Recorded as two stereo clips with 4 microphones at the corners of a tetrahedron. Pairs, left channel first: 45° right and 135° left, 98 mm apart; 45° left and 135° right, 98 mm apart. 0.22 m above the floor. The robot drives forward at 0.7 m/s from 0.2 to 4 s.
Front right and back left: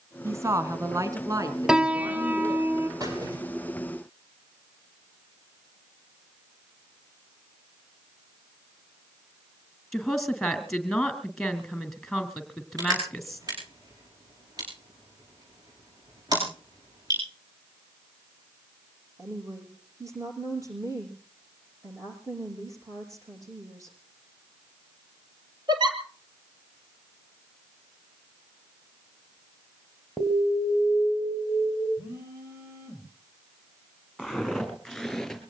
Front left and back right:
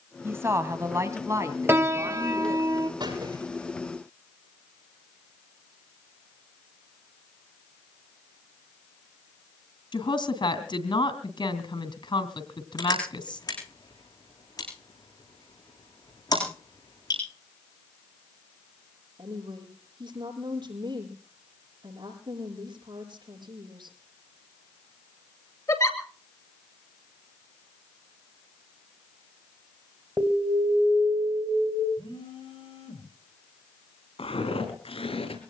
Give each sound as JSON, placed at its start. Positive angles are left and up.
{"t": 0.2, "sound": "a woman speaking", "azimuth_deg": 175, "distance_m": 1.8}
{"t": 1.7, "sound": "a piano", "azimuth_deg": -155, "distance_m": 1.1}
{"t": 3.0, "sound": "a squeak", "azimuth_deg": -175, "distance_m": 8.0}
{"t": 9.9, "sound": "a woman speaking", "azimuth_deg": 40, "distance_m": 2.5}
{"t": 12.8, "sound": "crushing", "azimuth_deg": 90, "distance_m": 9.5}
{"t": 19.2, "sound": "a woman speaking", "azimuth_deg": -170, "distance_m": 8.0}
{"t": 25.7, "sound": "a giggle", "azimuth_deg": 100, "distance_m": 2.5}
{"t": 30.2, "sound": "an alarm", "azimuth_deg": -140, "distance_m": 2.5}
{"t": 32.0, "sound": "a phone buzzing", "azimuth_deg": 65, "distance_m": 6.0}
{"t": 34.2, "sound": "footsteps", "azimuth_deg": 50, "distance_m": 6.5}